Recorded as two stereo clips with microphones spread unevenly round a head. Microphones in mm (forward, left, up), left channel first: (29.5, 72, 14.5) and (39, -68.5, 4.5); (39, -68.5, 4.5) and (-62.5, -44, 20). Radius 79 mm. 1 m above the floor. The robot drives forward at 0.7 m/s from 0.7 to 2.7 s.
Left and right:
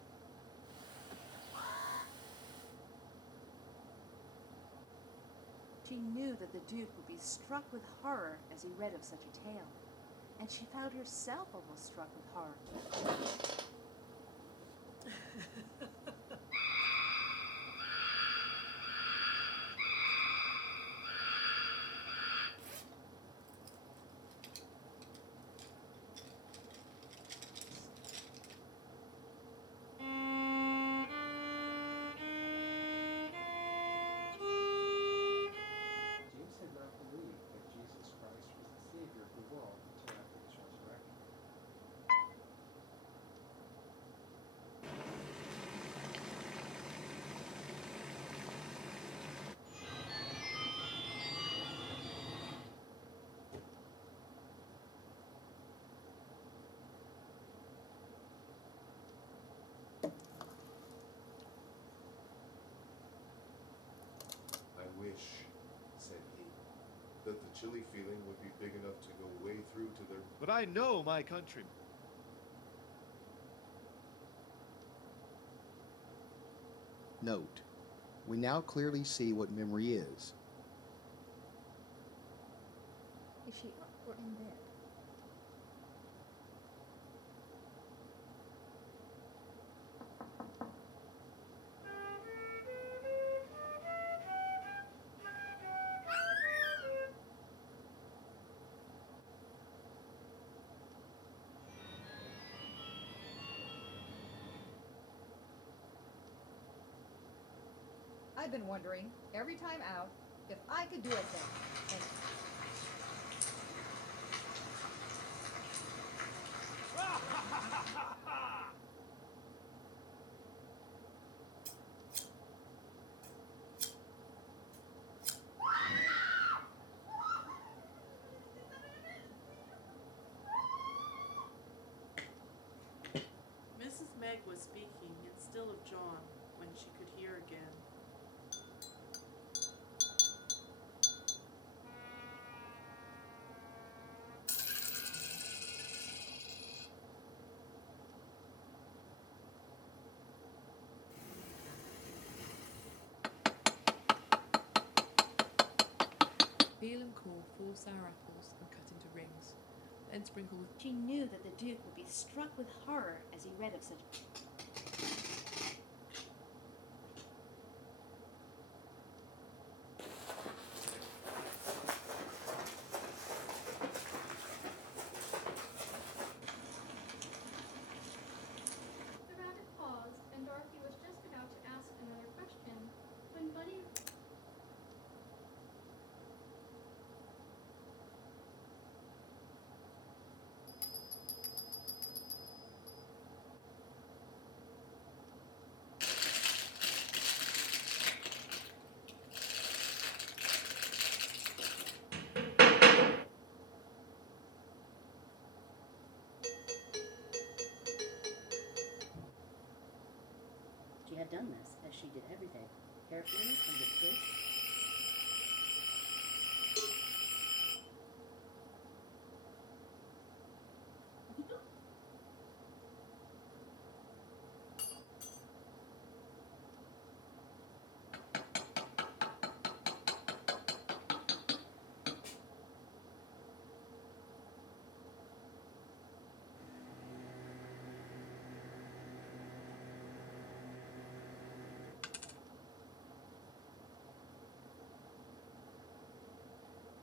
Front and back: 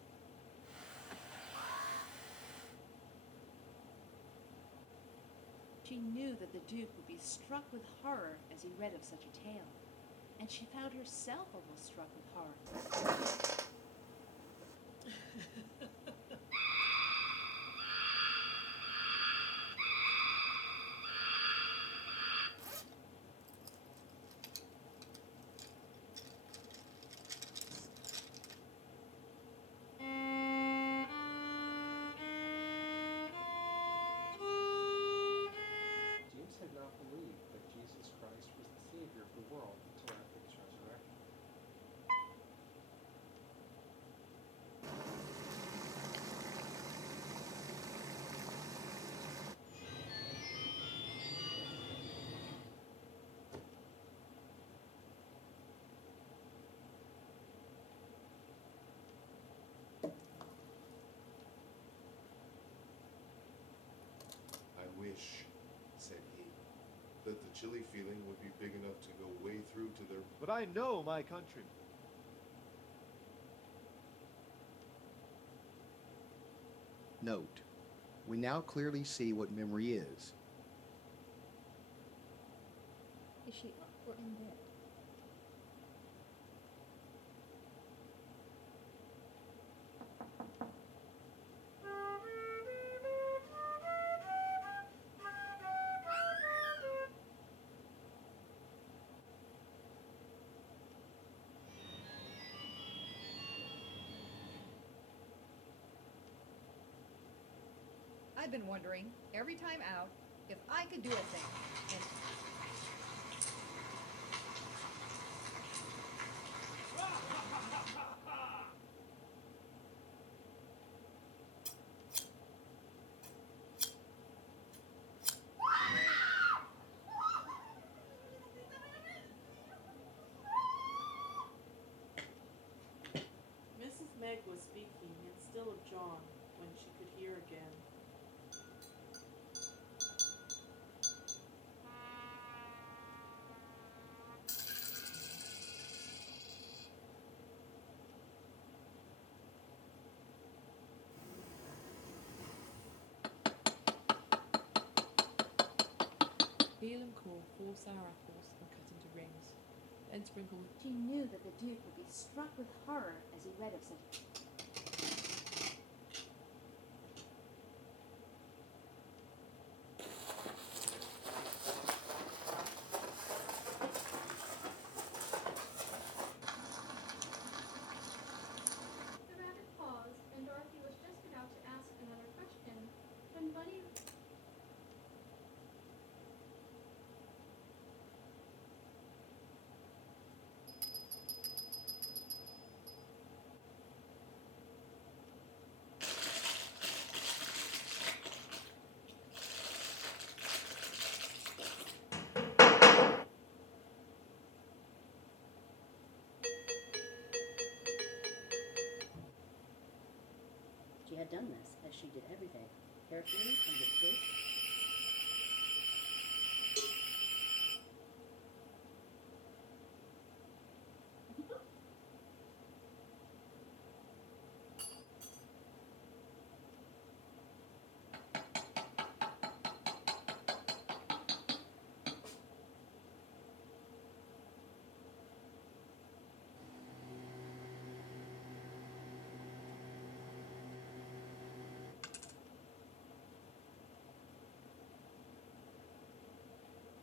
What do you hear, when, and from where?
1.5 s an alarm: 150° left, 4 m
5.8 s a woman speaking: 20° right, 1.3 m
12.7 s a squeak: 145° right, 0.6 m
14.9 s a giggle: 10° right, 1.4 m
16.5 s a scream: 165° left, 6.5 m
22.6 s a zipper: 135° right, 1.3 m
27.7 s crumpling: 125° right, 1.5 m
30.0 s a violin: 40° right, 1.4 m
36.3 s a man speaking: 145° right, 2 m
40.1 s crushing: 175° left, 3.5 m
42.1 s a piano: 115° left, 0.5 m
44.8 s boiling: 175° right, 0.5 m
49.6 s a phone ringing: 5° left, 1.3 m
53.5 s a whoosh: 135° right, 3 m
60.0 s dripping: 50° left, 0.6 m
64.8 s a man speaking: 160° left, 3 m
70.4 s a man speaking: 70° left, 0.5 m
77.2 s a man speaking: 60° left, 0.6 m
83.5 s a woman speaking: 25° right, 1.4 m
90.0 s knocking: 170° left, 1.1 m
91.8 s a flute: 130° right, 1.6 m
96.1 s a baby crying: 100° left, 3 m
101.6 s a phone ringing: 175° left, 3 m
108.4 s a woman speaking: 165° left, 1.1 m
111.0 s frying: 135° left, 5.5 m
116.9 s laughter: 30° left, 1.7 m
121.7 s scissors: 110° right, 2.5 m
125.6 s a scream: 145° right, 1.8 m
132.2 s footsteps: 125° left, 3.5 m; by 133.3 s 145° left, 3.5 m
133.8 s a woman speaking: 110° left, 1.8 m
138.5 s a clink: 100° left, 1.5 m
141.8 s a trumpet: 160° right, 4 m
144.5 s a dropped coin: 45° left, 1.0 m
151.1 s a sliding door: 90° left, 4.5 m
153.2 s hammering: 10° left, 0.5 m
156.8 s a woman speaking: 120° left, 1.1 m
160.8 s a woman speaking: 55° left, 1.6 m
164.1 s tape being pulled: 175° left, 3.5 m
170.0 s running footsteps: straight behind, 2.0 m; by 176.3 s 150° right, 5.5 m
176.4 s frying: 140° right, 1.0 m
179.3 s a woman speaking: 140° left, 4 m
183.9 s a finger snap: 105° left, 1.3 m
190.7 s a bell: 145° left, 6 m
196.0 s chewing: 85° left, 3 m
202.1 s hammering: 75° right, 0.8 m
206.4 s a doorbell: 115° right, 1.5 m
209.1 s a cupboard door: 145° right, 4.5 m
211.1 s a woman speaking: 45° right, 1.6 m
213.2 s a phone ringing: 140° left, 3 m
216.8 s a cowbell: 150° left, 2.5 m
221.3 s a giggle: 70° left, 5 m
224.8 s breaking glass: 120° left, 4 m
228.1 s hammering: 130° left, 2.5 m
232.2 s a snare drum: 75° left, 3.5 m
236.6 s a microwave: 160° right, 5.5 m
242.0 s a dropped coin: 45° left, 0.7 m